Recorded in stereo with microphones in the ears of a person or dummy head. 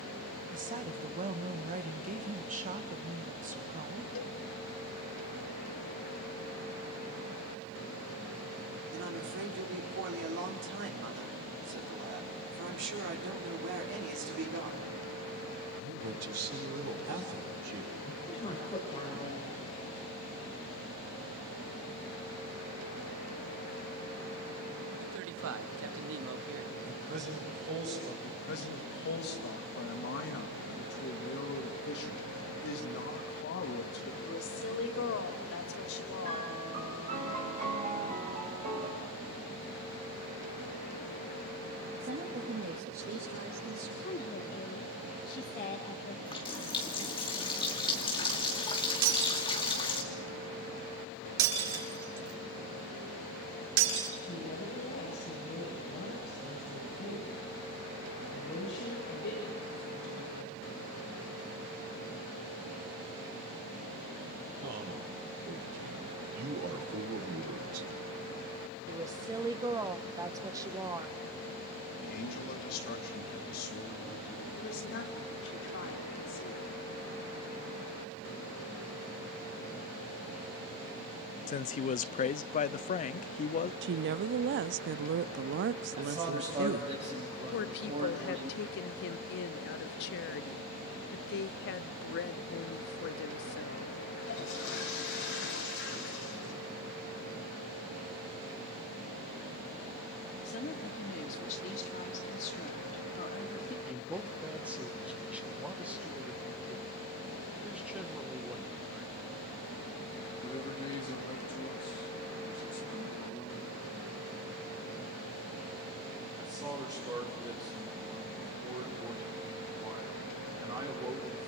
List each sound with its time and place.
0.5 s a woman speaking: 40° right (ahead or behind), 1.8 m
4.2 s a cowbell: 75° left (ahead or behind), 3 m
8.9 s a man speaking: 65° right (ahead or behind), 4 m
15.8 s a man speaking: 85° right, 6.5 m
18.0 s a woman speaking: 30° left (ahead or behind), 6.5 m
25.0 s a man speaking: 75° right (ahead or behind), 1.2 m
26.9 s a man speaking: 55° right (ahead or behind), 8 m
28.2 s a man speaking: 65° left (ahead or behind), 2.5 m
34.2 s a woman speaking: 75° left (ahead or behind), 4 m
36.2 s a piano: 45° right (ahead or behind), 7 m
42.0 s a woman speaking: 45° right (ahead or behind), 3 m
44.0 s a woman speaking: 50° left (ahead or behind), 1.6 m
46.2 s a running tap: 30° left (ahead or behind), 2.5 m
49.0 s breaking glass: 80° right, 8 m
54.2 s a woman speaking: 35° left (ahead or behind), 9.5 m
59.1 s a woman speaking: 50° left (ahead or behind), 8 m
64.6 s a man speaking: 75° right (ahead or behind), 4.5 m
68.9 s a woman speaking: 15° right (ahead or behind), 1.3 m
72.0 s a man speaking: 55° left (ahead or behind), 3 m
74.6 s a woman speaking: 65° left (ahead or behind), 3.5 m
81.5 s a man speaking: 40° left (ahead or behind), 0.6 m
83.8 s a woman speaking: 60° right (ahead or behind), 0.5 m
86.0 s a man speaking: 30° right (ahead or behind), 9 m
87.5 s a woman speaking: 55° left (ahead or behind), 0.6 m
94.2 s a toilet flushing: 65° left (ahead or behind), 6 m
100.5 s a woman speaking: 45° left (ahead or behind), 2.5 m
103.8 s a man speaking: 5° right (ahead or behind), 1.5 m
110.4 s a man speaking: 25° left (ahead or behind), 3 m
116.4 s a man speaking: 20° right (ahead or behind), 5 m